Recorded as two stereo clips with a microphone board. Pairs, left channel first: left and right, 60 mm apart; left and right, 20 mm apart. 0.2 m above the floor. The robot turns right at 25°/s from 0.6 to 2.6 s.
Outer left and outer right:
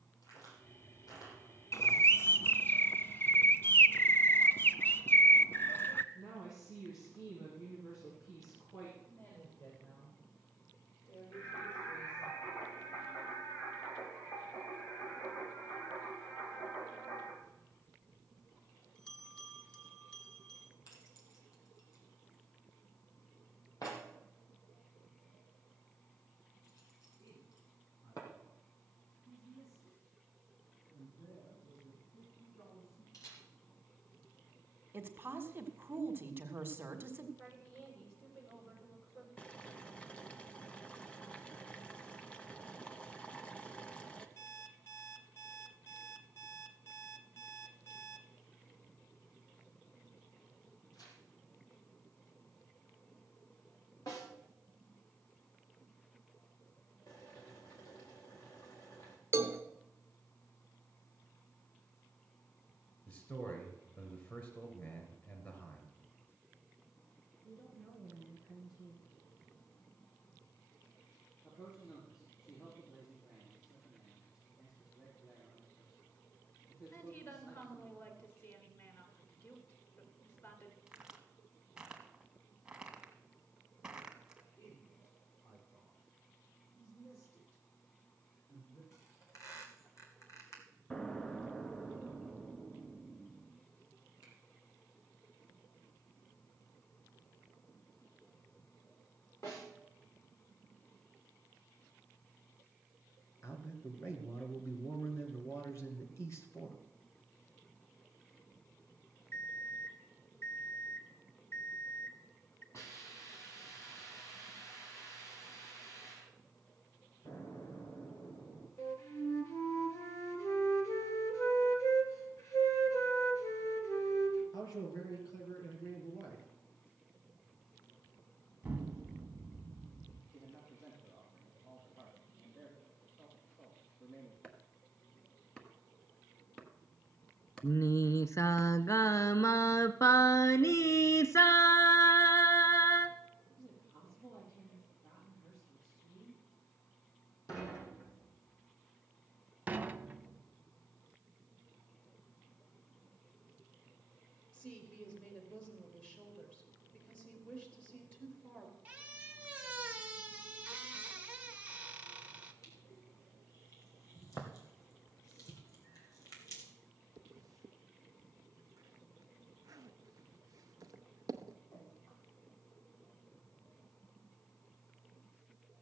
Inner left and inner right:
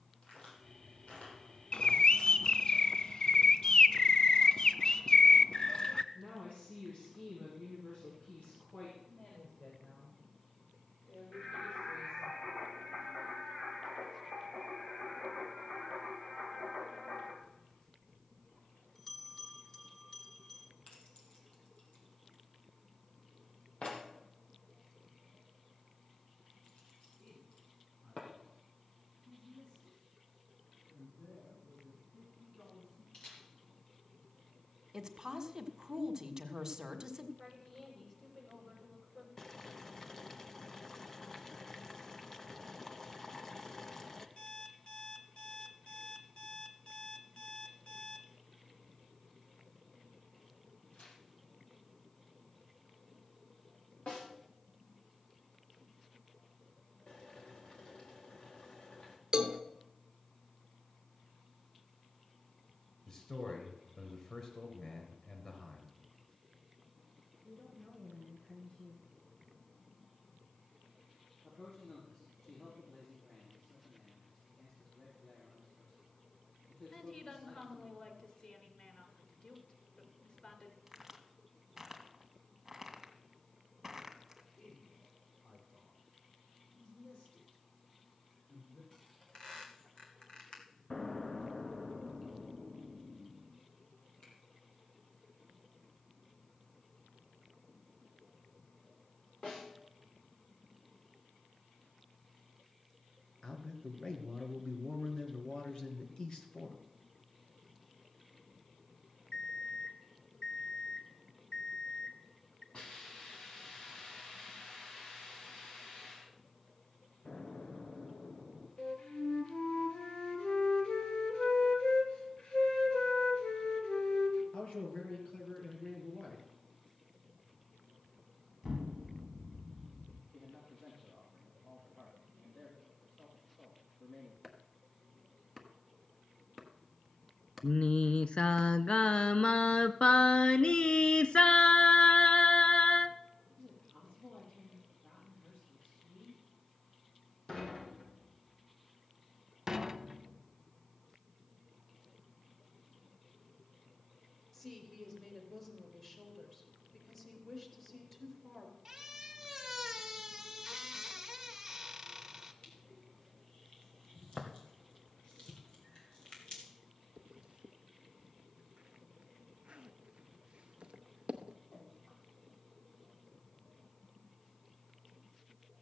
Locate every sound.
0.2 s a crack: 65° left (ahead or behind), 8 m; by 1.6 s 80° left, 8 m
1.7 s a bird: 50° left (ahead or behind), 0.6 m; by 6.0 s 35° left (ahead or behind), 0.6 m
6.1 s a woman speaking: 80° left, 6.5 m
9.1 s a woman speaking: 50° left (ahead or behind), 4 m
11.3 s singing: 50° left (ahead or behind), 5 m
17.4 s a bell: 15° left (ahead or behind), 1.9 m
20.9 s keys jangling: 70° left (ahead or behind), 4 m
27.2 s a man speaking: 55° left (ahead or behind), 9.5 m
33.1 s a camera shutter: 65° left (ahead or behind), 5 m
34.9 s a woman speaking: 35° right (ahead or behind), 1.4 m
37.4 s a woman speaking: 35° left (ahead or behind), 6 m
39.4 s boiling: 20° left (ahead or behind), 1.1 m
44.4 s an alarm clock: 45° left (ahead or behind), 1.4 m
50.9 s tearing paper: 80° left, 4 m
54.1 s a snare drum: 80° left, 8 m
57.1 s boiling: 65° left (ahead or behind), 4 m
59.3 s a cowbell: 40° right (ahead or behind), 1.1 m
63.1 s a man speaking: 35° left (ahead or behind), 3 m
67.4 s a woman speaking: 80° left, 7 m
71.4 s a man speaking: 75° left (ahead or behind), 7.5 m
76.9 s a woman speaking: 40° left (ahead or behind), 3 m
80.9 s a crack: 15° right (ahead or behind), 1.9 m
84.6 s a man speaking: 65° left (ahead or behind), 9 m
88.9 s a squeak: 60° left (ahead or behind), 2.5 m
90.9 s an explosion: 15° left (ahead or behind), 0.9 m
94.2 s a finger snap: 75° left (ahead or behind), 6.5 m
99.4 s a snare drum: 65° left (ahead or behind), 9.5 m
103.4 s a man speaking: 50° left (ahead or behind), 2.5 m
109.3 s an alarm clock: 40° left (ahead or behind), 1.6 m
112.7 s a hiss: 55° left (ahead or behind), 9.5 m
117.2 s an explosion: 65° left (ahead or behind), 2 m
118.8 s a flute: 55° left (ahead or behind), 2.5 m
124.5 s a man speaking: 70° left (ahead or behind), 4.5 m
128.6 s an explosion: 20° right (ahead or behind), 2.0 m
130.3 s a man speaking: 50° left (ahead or behind), 5.5 m
134.4 s chopping: 15° left (ahead or behind), 1.4 m
137.6 s singing: 50° left (ahead or behind), 0.5 m
143.6 s a woman speaking: 70° left (ahead or behind), 6.5 m
147.5 s dishes clattering: 55° left (ahead or behind), 5.5 m
149.7 s dishes clattering: 25° right (ahead or behind), 0.7 m
154.5 s a woman speaking: 25° left (ahead or behind), 3.5 m
158.8 s a squeak: 20° right (ahead or behind), 1.3 m
162.6 s crushing: 65° left (ahead or behind), 2.5 m
167.2 s a zipper: 75° right (ahead or behind), 0.8 m
171.7 s dripping: 65° left (ahead or behind), 9 m